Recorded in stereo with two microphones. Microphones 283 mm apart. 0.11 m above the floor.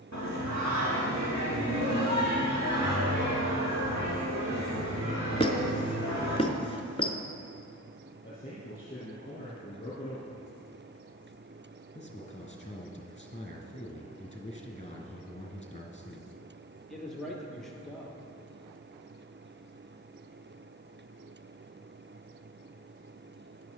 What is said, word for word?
A table stood in the corner and broke it open. This will cause Charlie to perspire freely and to wish to God he had worn his dark suit. It is right that you should go.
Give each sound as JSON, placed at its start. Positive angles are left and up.
{"t": 0.1, "sound": "singing", "side_deg": -75, "distance_m": 3.0}
{"t": 5.4, "sound": "a squeak", "side_deg": 20, "distance_m": 0.9}
{"t": 8.2, "sound": "a man speaking", "side_deg": 30, "distance_m": 3.0}
{"t": 11.9, "sound": "a man speaking", "side_deg": 25, "distance_m": 1.6}
{"t": 16.9, "sound": "a man speaking", "side_deg": 0, "distance_m": 2.0}